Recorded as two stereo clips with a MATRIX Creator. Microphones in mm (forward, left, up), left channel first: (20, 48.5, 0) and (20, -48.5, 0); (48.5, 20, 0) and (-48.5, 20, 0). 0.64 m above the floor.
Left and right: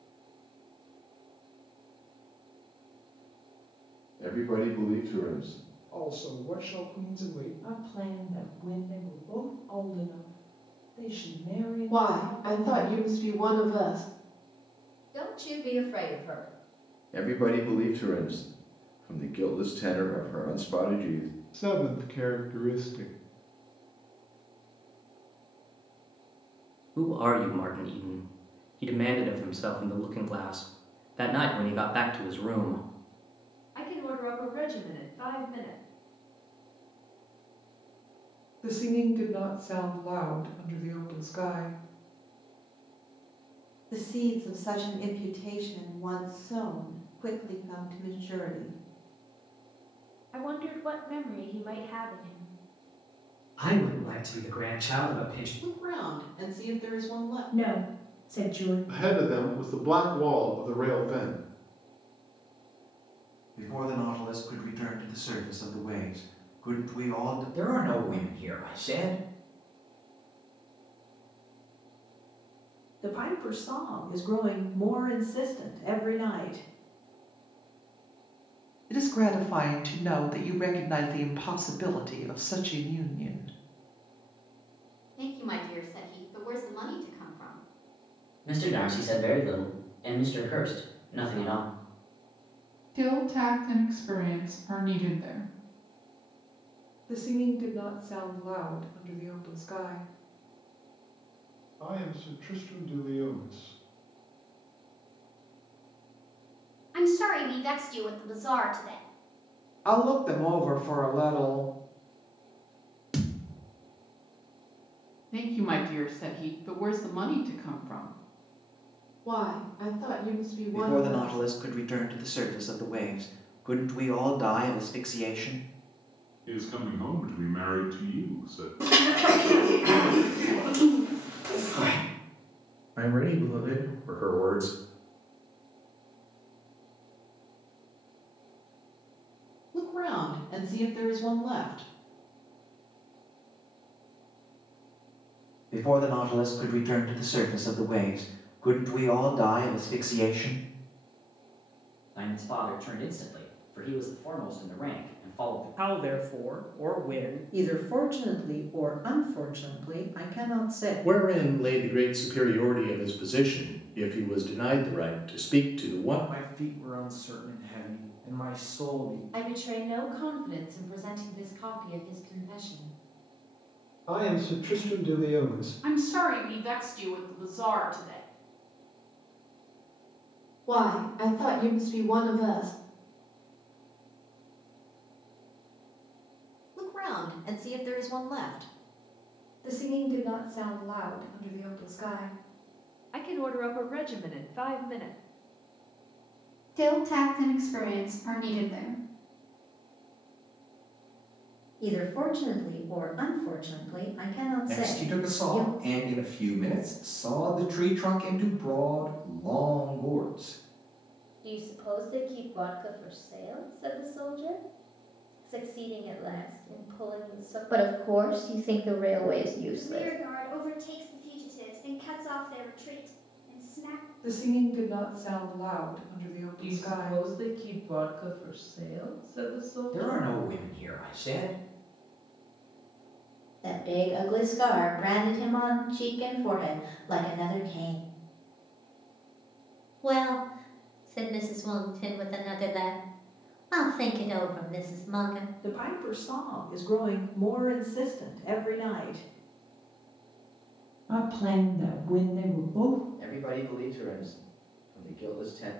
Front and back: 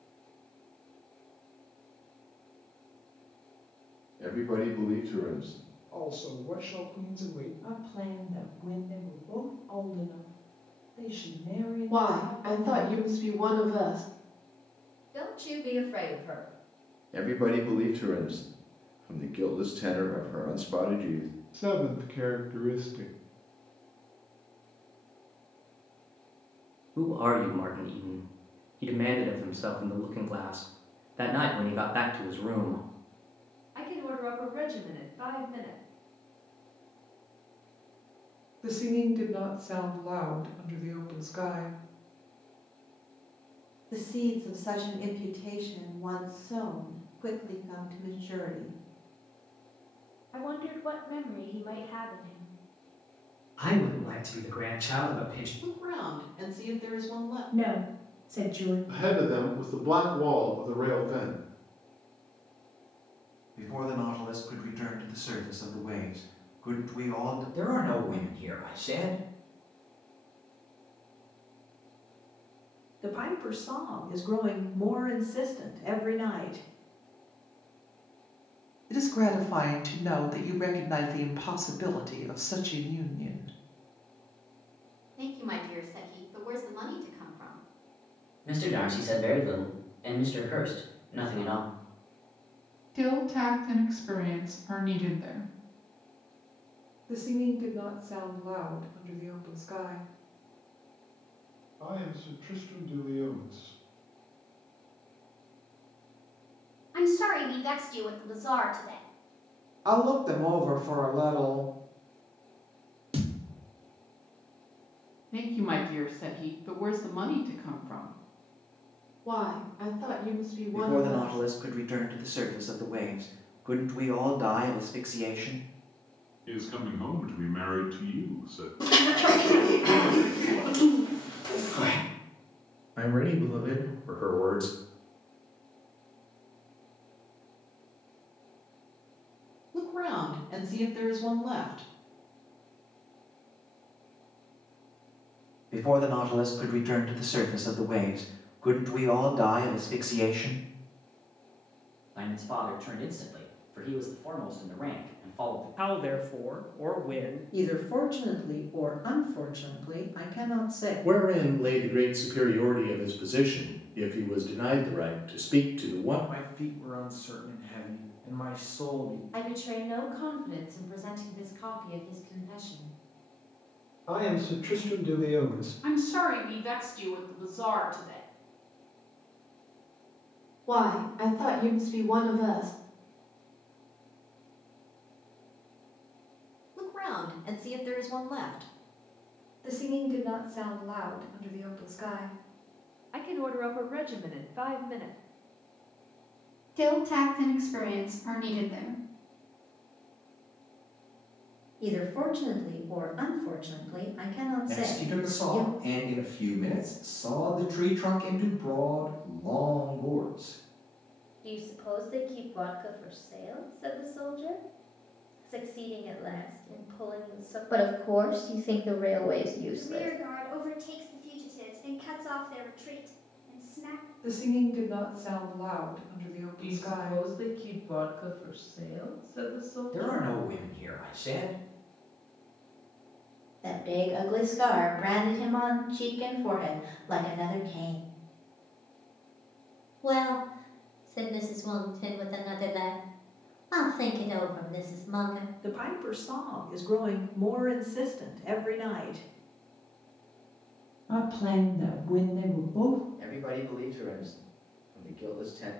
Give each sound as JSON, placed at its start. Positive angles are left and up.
{"t": 4.2, "sound": "a man speaking", "azimuth_deg": 100, "distance_m": 1.9}
{"t": 5.9, "sound": "a woman speaking", "azimuth_deg": 70, "distance_m": 1.7}
{"t": 7.6, "sound": "a woman speaking", "azimuth_deg": 65, "distance_m": 1.8}
{"t": 11.9, "sound": "a woman speaking", "azimuth_deg": 115, "distance_m": 1.8}
{"t": 15.1, "sound": "a woman speaking", "azimuth_deg": 60, "distance_m": 1.7}
{"t": 17.1, "sound": "a man speaking", "azimuth_deg": 120, "distance_m": 0.6}
{"t": 21.5, "sound": "a man speaking", "azimuth_deg": 140, "distance_m": 0.5}
{"t": 27.0, "sound": "a man speaking", "azimuth_deg": -165, "distance_m": 0.5}
{"t": 33.8, "sound": "a woman speaking", "azimuth_deg": 130, "distance_m": 1.4}
{"t": 38.6, "sound": "a woman speaking", "azimuth_deg": 110, "distance_m": 1.0}
{"t": 43.9, "sound": "a woman speaking", "azimuth_deg": 45, "distance_m": 1.0}
{"t": 50.3, "sound": "a woman speaking", "azimuth_deg": -15, "distance_m": 0.9}
{"t": 53.6, "sound": "a man speaking", "azimuth_deg": 60, "distance_m": 2.0}
{"t": 55.6, "sound": "a woman speaking", "azimuth_deg": 110, "distance_m": 1.7}
{"t": 57.5, "sound": "a woman speaking", "azimuth_deg": 130, "distance_m": 1.4}
{"t": 58.9, "sound": "a man speaking", "azimuth_deg": -160, "distance_m": 0.7}
{"t": 63.6, "sound": "a man speaking", "azimuth_deg": 60, "distance_m": 1.9}
{"t": 67.5, "sound": "a man speaking", "azimuth_deg": -50, "distance_m": 1.8}
{"t": 73.0, "sound": "a woman speaking", "azimuth_deg": 85, "distance_m": 1.8}
{"t": 78.9, "sound": "a woman speaking", "azimuth_deg": 30, "distance_m": 0.6}
{"t": 85.2, "sound": "a woman speaking", "azimuth_deg": 125, "distance_m": 1.2}
{"t": 88.5, "sound": "a man speaking", "azimuth_deg": 70, "distance_m": 2.0}
{"t": 93.0, "sound": "a woman speaking", "azimuth_deg": -90, "distance_m": 1.2}
{"t": 97.1, "sound": "a woman speaking", "azimuth_deg": 160, "distance_m": 0.7}
{"t": 101.8, "sound": "a man speaking", "azimuth_deg": -165, "distance_m": 0.9}
{"t": 106.9, "sound": "a woman speaking", "azimuth_deg": 0, "distance_m": 1.2}
{"t": 109.8, "sound": "a woman speaking", "azimuth_deg": 160, "distance_m": 0.7}
{"t": 113.1, "sound": "a thud", "azimuth_deg": -175, "distance_m": 0.5}
{"t": 115.3, "sound": "a woman speaking", "azimuth_deg": 35, "distance_m": 0.5}
{"t": 119.2, "sound": "a woman speaking", "azimuth_deg": 80, "distance_m": 1.9}
{"t": 120.7, "sound": "a man speaking", "azimuth_deg": 160, "distance_m": 0.6}
{"t": 126.5, "sound": "a man speaking", "azimuth_deg": -75, "distance_m": 1.3}
{"t": 128.8, "sound": "throat clearing", "azimuth_deg": -30, "distance_m": 1.1}
{"t": 133.0, "sound": "a man speaking", "azimuth_deg": -75, "distance_m": 0.8}
{"t": 139.7, "sound": "a woman speaking", "azimuth_deg": 90, "distance_m": 0.7}
{"t": 145.7, "sound": "a man speaking", "azimuth_deg": 80, "distance_m": 1.6}
{"t": 152.2, "sound": "a man speaking", "azimuth_deg": 90, "distance_m": 1.3}
{"t": 155.8, "sound": "a man speaking", "azimuth_deg": -105, "distance_m": 0.5}
{"t": 157.5, "sound": "a woman speaking", "azimuth_deg": -35, "distance_m": 1.0}
{"t": 161.0, "sound": "a man speaking", "azimuth_deg": 165, "distance_m": 0.7}
{"t": 166.3, "sound": "a man speaking", "azimuth_deg": -55, "distance_m": 0.8}
{"t": 169.3, "sound": "a woman speaking", "azimuth_deg": -60, "distance_m": 1.2}
{"t": 174.1, "sound": "a man speaking", "azimuth_deg": 60, "distance_m": 1.7}
{"t": 175.8, "sound": "a woman speaking", "azimuth_deg": -35, "distance_m": 1.2}
{"t": 180.7, "sound": "a woman speaking", "azimuth_deg": 55, "distance_m": 1.4}
{"t": 186.8, "sound": "a woman speaking", "azimuth_deg": 60, "distance_m": 0.8}
{"t": 189.6, "sound": "a woman speaking", "azimuth_deg": 85, "distance_m": 2.0}
{"t": 193.1, "sound": "a woman speaking", "azimuth_deg": 150, "distance_m": 0.5}
{"t": 196.8, "sound": "a woman speaking", "azimuth_deg": 55, "distance_m": 1.2}
{"t": 201.8, "sound": "a woman speaking", "azimuth_deg": 105, "distance_m": 1.6}
{"t": 204.7, "sound": "a man speaking", "azimuth_deg": -15, "distance_m": 1.5}
{"t": 211.4, "sound": "a woman speaking", "azimuth_deg": -75, "distance_m": 0.9}
{"t": 217.7, "sound": "a woman speaking", "azimuth_deg": -40, "distance_m": 0.7}
{"t": 219.8, "sound": "a woman speaking", "azimuth_deg": 105, "distance_m": 1.1}
{"t": 224.2, "sound": "a woman speaking", "azimuth_deg": 70, "distance_m": 2.0}
{"t": 226.6, "sound": "a woman speaking", "azimuth_deg": -65, "distance_m": 1.2}
{"t": 229.9, "sound": "a man speaking", "azimuth_deg": 60, "distance_m": 1.8}
{"t": 233.6, "sound": "a woman speaking", "azimuth_deg": 65, "distance_m": 1.7}
{"t": 240.0, "sound": "a woman speaking", "azimuth_deg": 15, "distance_m": 0.8}
{"t": 245.6, "sound": "a woman speaking", "azimuth_deg": 95, "distance_m": 1.3}
{"t": 251.1, "sound": "a woman speaking", "azimuth_deg": -40, "distance_m": 0.8}
{"t": 253.2, "sound": "a man speaking", "azimuth_deg": 100, "distance_m": 2.0}